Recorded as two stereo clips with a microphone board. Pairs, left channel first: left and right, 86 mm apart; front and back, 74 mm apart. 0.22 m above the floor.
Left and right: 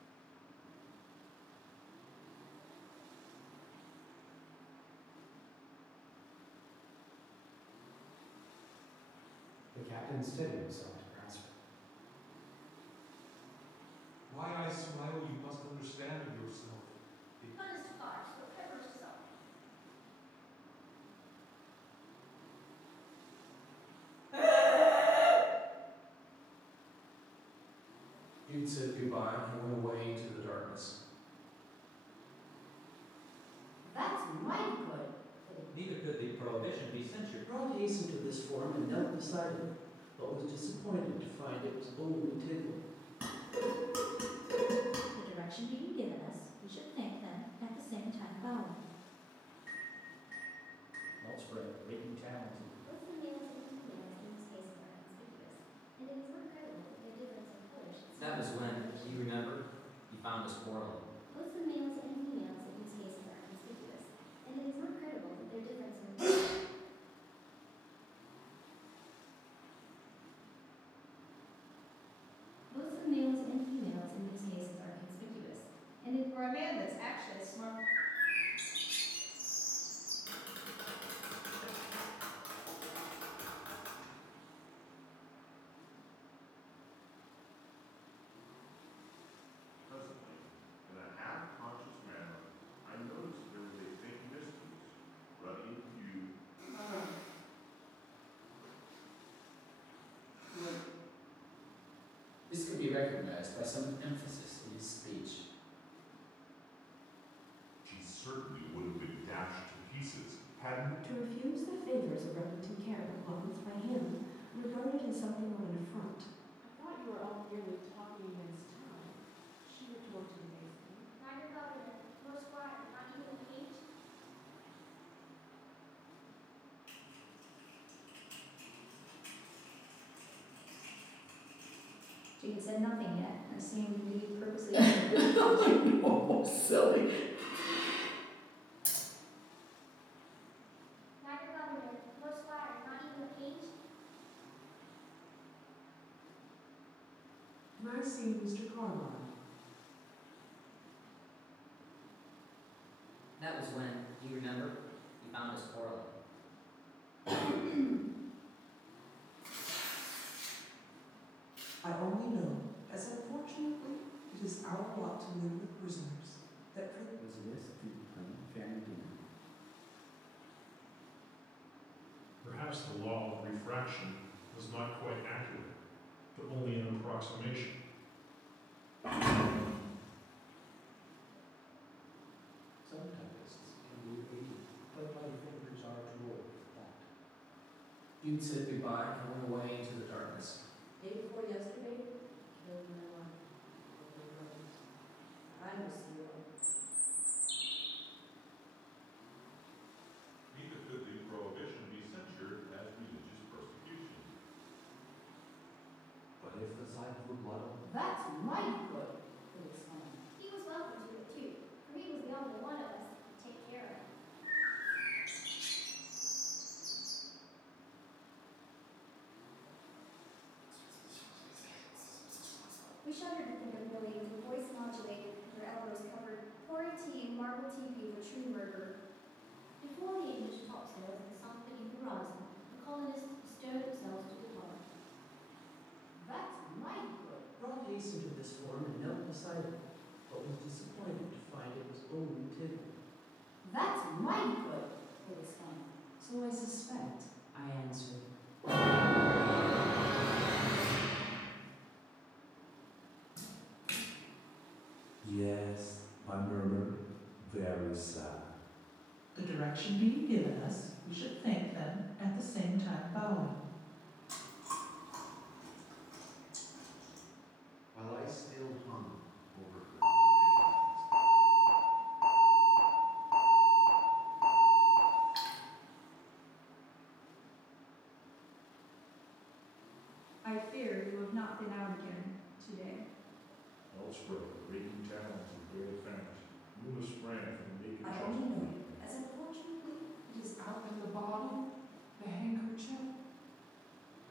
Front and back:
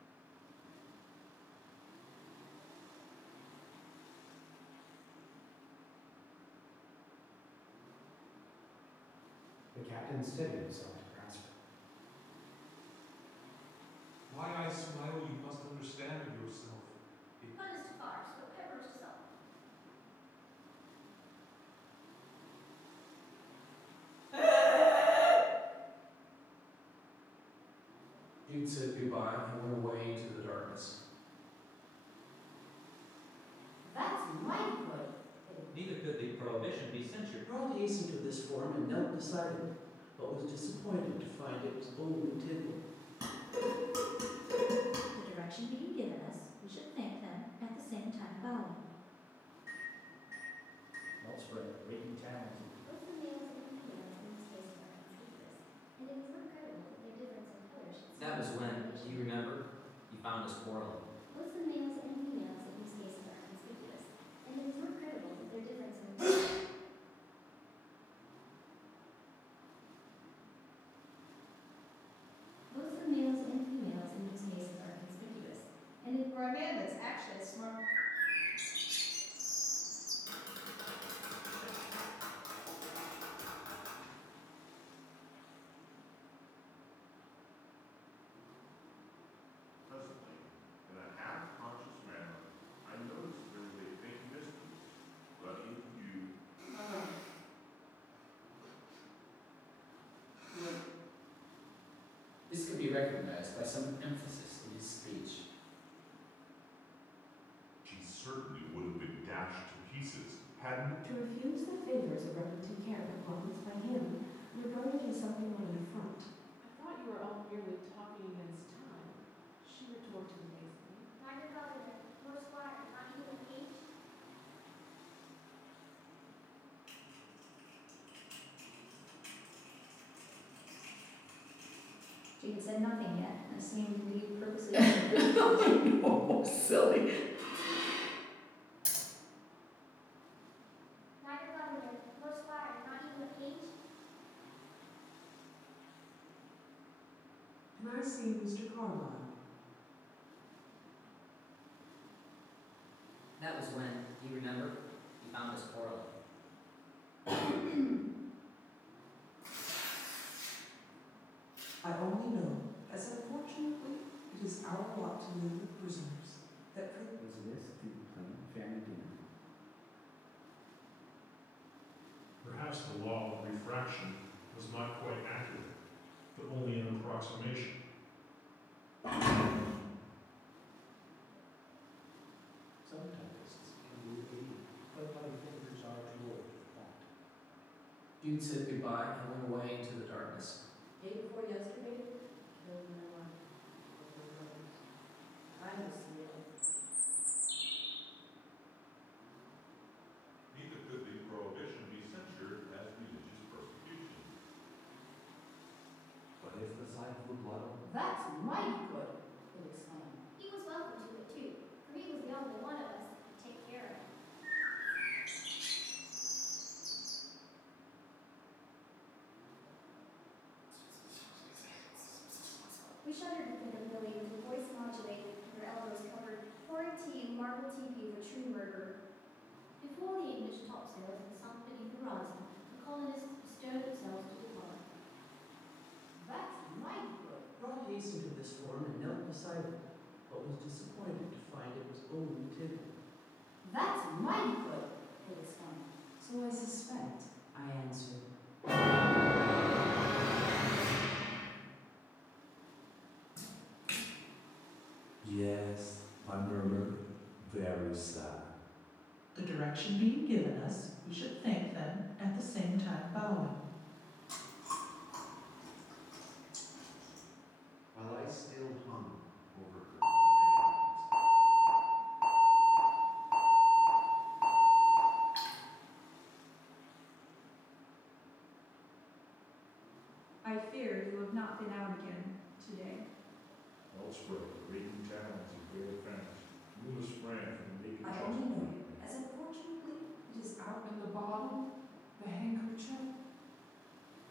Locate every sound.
9.7 s a man speaking: 120° right, 1.7 m
14.3 s a man speaking: 100° right, 1.8 m
17.6 s a woman speaking: 160° left, 1.5 m
24.3 s a scream: 65° right, 1.9 m
28.5 s a man speaking: 140° right, 1.8 m
33.8 s a woman speaking: 135° right, 2.0 m
35.7 s a man speaking: 105° left, 1.5 m
37.5 s a woman speaking: 80° right, 2.0 m
43.2 s dishes clattering: 160° right, 1.9 m
45.1 s a woman speaking: 65° right, 1.8 m
49.7 s a microwave: 160° right, 1.7 m
51.2 s a man speaking: 5° right, 1.9 m
52.8 s a woman speaking: 55° right, 1.9 m
58.2 s a man speaking: 75° right, 1.5 m
61.3 s a woman speaking: 150° right, 1.6 m
66.2 s a sneeze: 170° right, 1.7 m
72.7 s a woman speaking: 30° right, 2.0 m
76.3 s a woman speaking: 20° right, 1.7 m
77.8 s a bird: 155° left, 0.6 m
80.3 s tapping: 160° right, 0.9 m
84.0 s snoring: 125° right, 1.9 m
89.9 s a man speaking: 115° left, 1.6 m
96.6 s a cough: 105° left, 1.4 m
102.5 s a man speaking: 135° right, 1.7 m
107.8 s a man speaking: 125° left, 1.4 m
111.0 s a woman speaking: 5° left, 1.4 m
116.6 s a woman speaking: 95° right, 1.3 m
121.2 s a woman speaking: 5° left, 1.5 m
126.9 s typing on a keyboard: 115° left, 1.6 m
132.4 s a woman speaking: 20° right, 1.0 m
134.7 s a giggle: 80° left, 0.8 m
137.3 s dishes clattering: 155° right, 1.5 m
138.8 s scissors: 120° left, 0.8 m
141.2 s a woman speaking: 150° right, 1.1 m
147.8 s a woman speaking: 20° right, 1.9 m
153.4 s a man speaking: 150° right, 1.2 m
157.3 s a cough: 15° right, 1.0 m
159.4 s tearing paper: 5° left, 1.6 m
161.8 s a woman speaking: 25° left, 1.1 m
167.2 s a man speaking: 175° right, 0.9 m
172.4 s a man speaking: 10° right, 1.6 m
179.0 s a thud: 15° right, 1.0 m
182.8 s a man speaking: 135° left, 1.4 m
188.2 s a man speaking: 80° left, 1.0 m
190.9 s a woman speaking: 175° left, 1.5 m
196.6 s a bird: 25° left, 0.7 m
200.5 s a man speaking: 140° right, 1.6 m
206.4 s a man speaking: 155° right, 1.5 m
207.8 s a woman speaking: 115° left, 1.4 m
210.4 s a woman speaking: 95° left, 1.3 m
214.4 s a bird: 100° right, 1.0 m
220.7 s whispering: 20° right, 1.3 m
223.0 s a woman speaking: 55° left, 1.4 m
229.8 s a woman speaking: 20° left, 1.3 m
236.2 s a woman speaking: 155° left, 1.4 m
237.6 s a woman speaking: 125° right, 1.8 m
243.6 s a woman speaking: 135° left, 1.2 m
246.2 s a woman speaking: 20° right, 1.3 m
248.6 s a chime: 75° right, 1.8 m
253.4 s a splash: 45° left, 0.8 m
255.2 s a man speaking: 100° left, 1.2 m
259.4 s a woman speaking: 100° left, 1.0 m
264.3 s chewing: 40° right, 1.9 m
267.9 s a man speaking: 155° left, 1.4 m
270.0 s an alarm: 100° left, 1.3 m
275.3 s a splash: 5° left, 0.9 m
280.4 s a woman speaking: 135° left, 1.1 m
283.9 s a man speaking: 170° left, 1.3 m
288.0 s a woman speaking: 150° right, 1.2 m
290.9 s a woman speaking: 155° right, 1.2 m